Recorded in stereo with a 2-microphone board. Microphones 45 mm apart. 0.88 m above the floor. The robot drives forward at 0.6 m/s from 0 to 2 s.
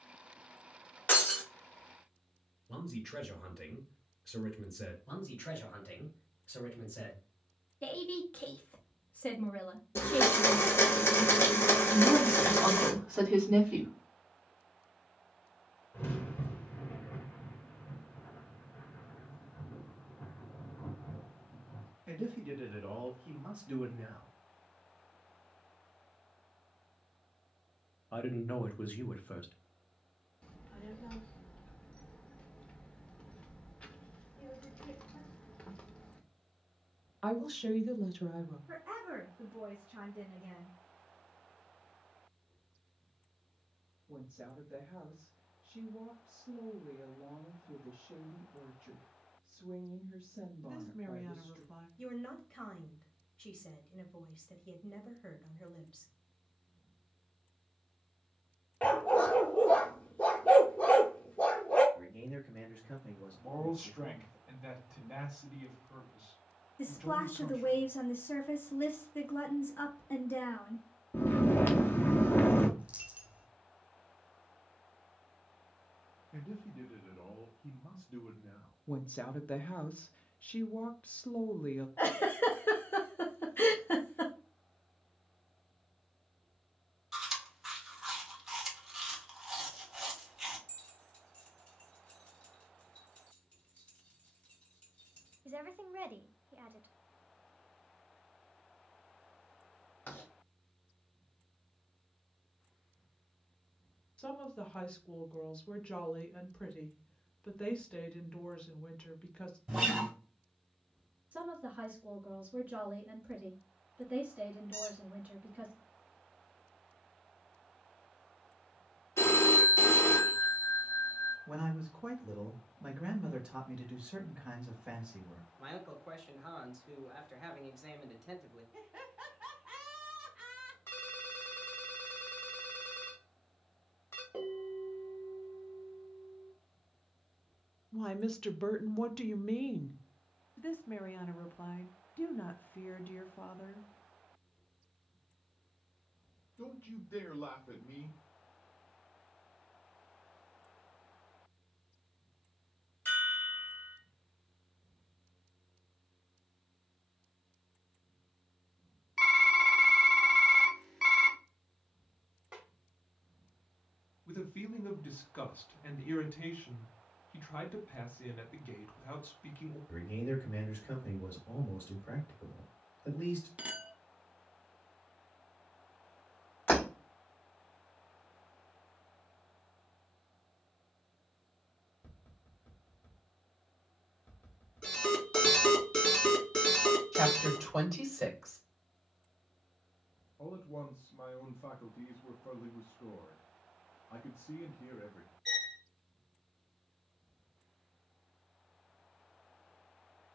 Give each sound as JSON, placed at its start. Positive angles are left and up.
{"t": 1.1, "sound": "breaking glass", "side_deg": 45, "distance_m": 2.5}
{"t": 2.7, "sound": "a man speaking", "side_deg": 0, "distance_m": 3.0}
{"t": 5.1, "sound": "a man speaking", "side_deg": 35, "distance_m": 3.0}
{"t": 7.8, "sound": "a woman speaking", "side_deg": 35, "distance_m": 1.1}
{"t": 9.9, "sound": "a blender", "side_deg": 65, "distance_m": 0.9}
{"t": 11.9, "sound": "a woman speaking", "side_deg": -20, "distance_m": 2.0}
{"t": 15.9, "sound": "a crack", "side_deg": 60, "distance_m": 2.5}
{"t": 22.1, "sound": "a man speaking", "side_deg": -30, "distance_m": 1.6}
{"t": 28.1, "sound": "a man speaking", "side_deg": 35, "distance_m": 0.8}
{"t": 30.4, "sound": "a child speaking", "side_deg": 25, "distance_m": 0.8}
{"t": 37.2, "sound": "a woman speaking", "side_deg": 0, "distance_m": 0.8}
{"t": 38.7, "sound": "a woman speaking", "side_deg": -45, "distance_m": 1.3}
{"t": 44.1, "sound": "a woman speaking", "side_deg": -25, "distance_m": 1.7}
{"t": 50.6, "sound": "a woman speaking", "side_deg": -15, "distance_m": 0.9}
{"t": 52.0, "sound": "a woman speaking", "side_deg": 20, "distance_m": 1.2}
{"t": 58.8, "sound": "a dog barking", "side_deg": 30, "distance_m": 0.7}
{"t": 62.0, "sound": "a man speaking", "side_deg": 30, "distance_m": 1.1}
{"t": 63.4, "sound": "a man speaking", "side_deg": -15, "distance_m": 2.5}
{"t": 66.8, "sound": "a woman speaking", "side_deg": 50, "distance_m": 0.8}
{"t": 71.1, "sound": "snoring", "side_deg": 55, "distance_m": 0.6}
{"t": 72.8, "sound": "a dropped coin", "side_deg": -30, "distance_m": 0.6}
{"t": 76.3, "sound": "a man speaking", "side_deg": 10, "distance_m": 0.7}
{"t": 78.9, "sound": "a woman speaking", "side_deg": 35, "distance_m": 0.6}
{"t": 82.0, "sound": "a giggle", "side_deg": 55, "distance_m": 0.8}
{"t": 87.1, "sound": "chewing", "side_deg": -10, "distance_m": 1.4}
{"t": 90.7, "sound": "keys jangling", "side_deg": 30, "distance_m": 3.0}
{"t": 95.5, "sound": "a woman speaking", "side_deg": -45, "distance_m": 0.5}
{"t": 100.1, "sound": "writing", "side_deg": 50, "distance_m": 2.5}
{"t": 104.2, "sound": "a woman speaking", "side_deg": 20, "distance_m": 1.0}
{"t": 109.7, "sound": "a guitar", "side_deg": -15, "distance_m": 2.5}
{"t": 111.3, "sound": "a woman speaking", "side_deg": -35, "distance_m": 1.9}
{"t": 114.7, "sound": "a squeak", "side_deg": 65, "distance_m": 1.2}
{"t": 119.2, "sound": "a phone ringing", "side_deg": 85, "distance_m": 1.0}
{"t": 121.5, "sound": "a man speaking", "side_deg": -20, "distance_m": 1.3}
{"t": 125.6, "sound": "a man speaking", "side_deg": -10, "distance_m": 1.3}
{"t": 128.7, "sound": "laughter", "side_deg": -25, "distance_m": 3.0}
{"t": 130.9, "sound": "a ringtone", "side_deg": 70, "distance_m": 1.4}
{"t": 134.3, "sound": "a bell", "side_deg": -25, "distance_m": 1.8}
{"t": 137.9, "sound": "a woman speaking", "side_deg": 10, "distance_m": 0.5}
{"t": 140.6, "sound": "a woman speaking", "side_deg": 40, "distance_m": 0.6}
{"t": 146.6, "sound": "a man speaking", "side_deg": 70, "distance_m": 1.3}
{"t": 153.1, "sound": "a chime", "side_deg": 50, "distance_m": 3.0}
{"t": 159.2, "sound": "typing on a keyboard", "side_deg": 0, "distance_m": 1.0}
{"t": 162.5, "sound": "a snare drum", "side_deg": -25, "distance_m": 1.8}
{"t": 164.3, "sound": "a man speaking", "side_deg": 40, "distance_m": 1.1}
{"t": 169.9, "sound": "a man speaking", "side_deg": 50, "distance_m": 3.0}
{"t": 173.6, "sound": "a clink", "side_deg": -30, "distance_m": 0.7}
{"t": 176.7, "sound": "breaking glass", "side_deg": 40, "distance_m": 2.5}
{"t": 182.0, "sound": "tapping", "side_deg": 50, "distance_m": 1.4}
{"t": 184.8, "sound": "an alarm", "side_deg": 25, "distance_m": 3.0}
{"t": 187.1, "sound": "a woman speaking", "side_deg": -5, "distance_m": 2.5}
{"t": 190.4, "sound": "a man speaking", "side_deg": 70, "distance_m": 0.9}
{"t": 195.4, "sound": "a violin", "side_deg": 5, "distance_m": 1.9}